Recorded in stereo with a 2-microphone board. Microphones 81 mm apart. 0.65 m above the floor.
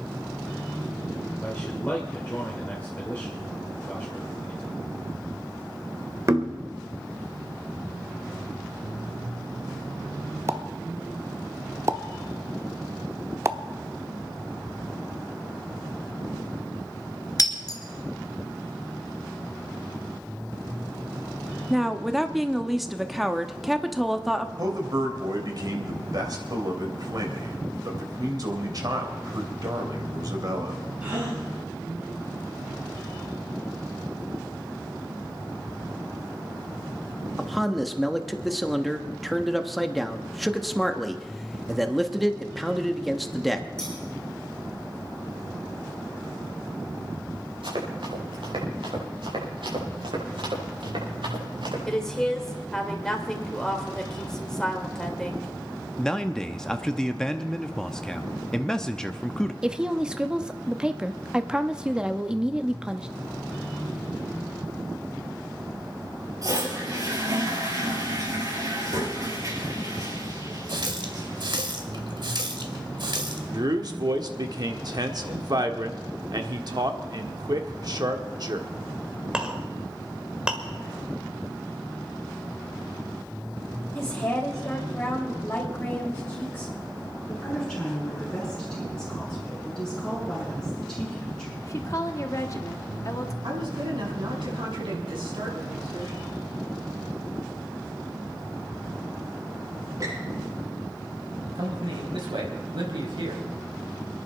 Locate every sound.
1.4 s a man speaking: 25° left (ahead or behind), 2.5 m
6.3 s knocking: 40° right (ahead or behind), 1.3 m
10.5 s a pop: 35° right (ahead or behind), 0.8 m
17.4 s breaking glass: 50° left (ahead or behind), 1.9 m
21.7 s a woman speaking: centre (ahead or behind), 0.9 m
24.6 s a man speaking: 55° right (ahead or behind), 3 m
31.0 s a gasp: 20° right (ahead or behind), 8 m
37.4 s a man speaking: centre (ahead or behind), 1.1 m
43.8 s scissors: 10° left (ahead or behind), 6.5 m
47.6 s running footsteps: 85° right, 5.5 m
51.9 s a woman speaking: 10° left (ahead or behind), 3 m
56.0 s a man speaking: 5° left (ahead or behind), 0.6 m
59.6 s a woman speaking: 10° right (ahead or behind), 0.7 m
66.4 s a toilet flushing: 45° right (ahead or behind), 4.5 m
70.7 s a running tap: 70° right (ahead or behind), 1.6 m
73.5 s a man speaking: 55° right (ahead or behind), 1.3 m
79.3 s a clink: 10° right (ahead or behind), 1.5 m
84.0 s a woman speaking: 30° left (ahead or behind), 3.5 m
87.3 s a woman speaking: 10° left (ahead or behind), 7.5 m
91.6 s a woman speaking: 40° left (ahead or behind), 1.2 m
93.4 s a woman speaking: 80° right, 4.5 m
100.0 s a squeak: 45° right (ahead or behind), 8.5 m
101.5 s a man speaking: 75° right (ahead or behind), 4 m